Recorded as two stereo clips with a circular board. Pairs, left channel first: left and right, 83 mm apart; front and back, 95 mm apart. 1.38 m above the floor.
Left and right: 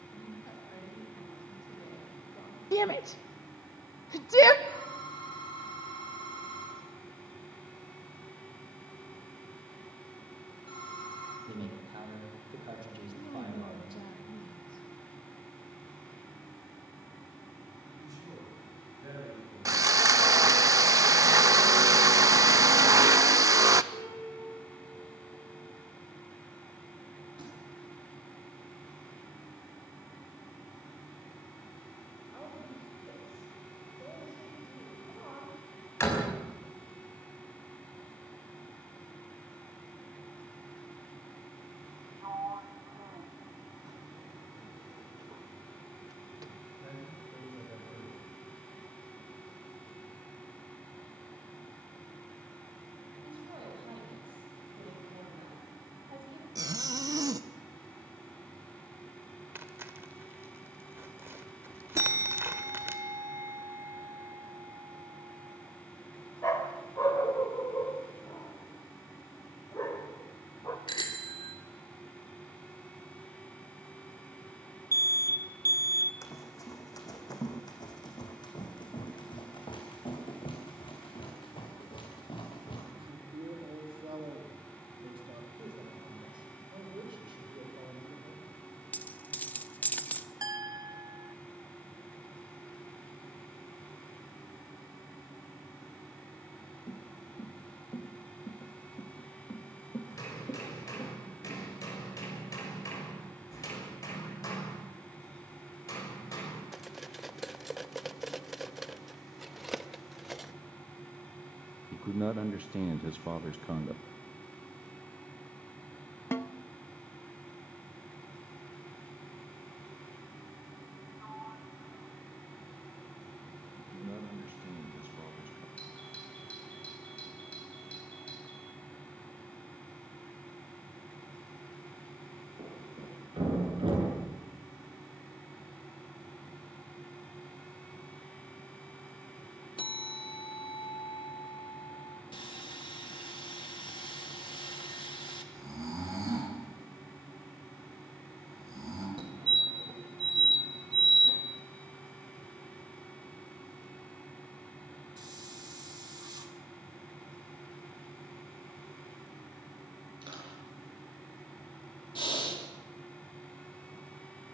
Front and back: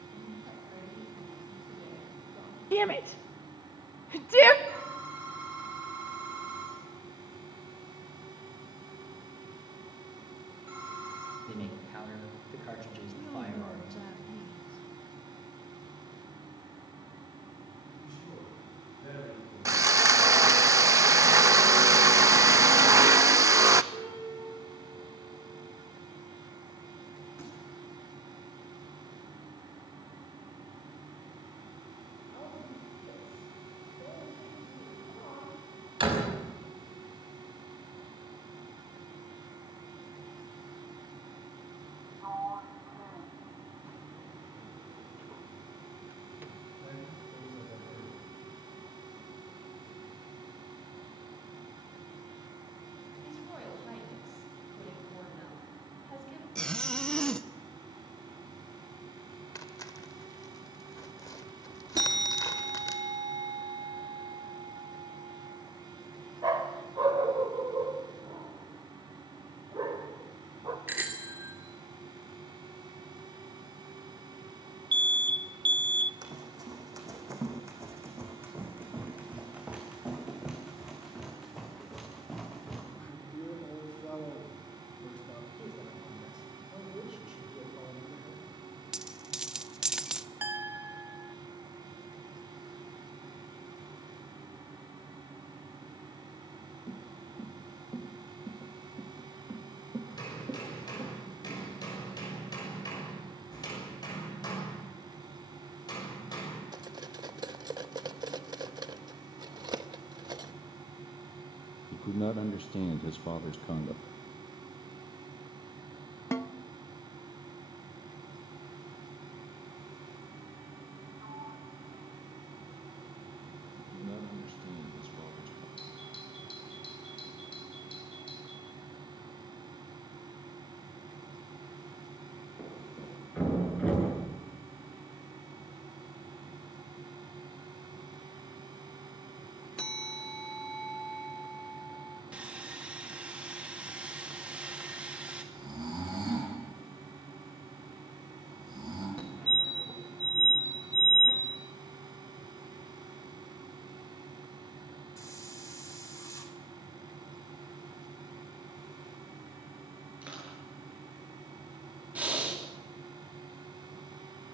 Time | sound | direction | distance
0.1 | a woman speaking | 135° left | 8 m
2.7 | a shout | 60° left | 0.5 m
4.7 | a phone ringing | 110° left | 5.5 m
11.5 | a man speaking | 85° right | 4 m
13.1 | a woman speaking | 75° left | 2.5 m
17.9 | a man speaking | 45° right | 9.5 m
19.6 | sawing | 130° right | 0.7 m
23.9 | a piano | 45° left | 8 m
27.4 | a thud | 65° right | 7.5 m
32.3 | a woman speaking | 10° left | 6 m
36.0 | a door slam | 150° left | 6 m
42.2 | a sliding door | 115° right | 0.7 m
46.8 | a man speaking | 155° right | 8.5 m
53.2 | a woman speaking | 90° right | 7.5 m
56.5 | a zipper | 80° right | 0.9 m
59.5 | tearing paper | 35° right | 1.4 m
62.0 | a bell | 140° right | 1.8 m
66.4 | a dog barking | 140° left | 2 m
70.9 | a bicycle bell | 110° left | 3 m
74.9 | an alarm | 140° left | 0.6 m
76.2 | running footsteps | 140° left | 3 m
82.9 | a man speaking | 80° right | 3 m
85.6 | a man speaking | 100° right | 5 m
88.9 | a dropped coin | 110° left | 0.7 m
90.4 | a clink | 115° right | 0.6 m
96.9 | footsteps | 60° left | 2.5 m
100.1 | hammering | 45° left | 6.5 m
106.7 | cutlery clinking | 175° right | 0.8 m
111.9 | a man speaking | 15° right | 0.7 m
116.3 | a snare drum | 45° left | 0.5 m
121.2 | a sliding door | 175° right | 1.4 m
123.8 | a man speaking | 155° right | 2 m
125.8 | a doorbell | 20° left | 5.5 m
132.6 | a thud | 75° right | 9 m
139.8 | a bell | 80° left | 1.1 m
142.3 | sawing | 100° left | 2.5 m
145.5 | snoring | 135° right | 7 m
149.2 | a fire alarm | 80° right | 4 m
155.2 | a hiss | 55° right | 2.5 m
160.2 | crushing | 105° right | 9.5 m
162.2 | breathing | 105° left | 3.5 m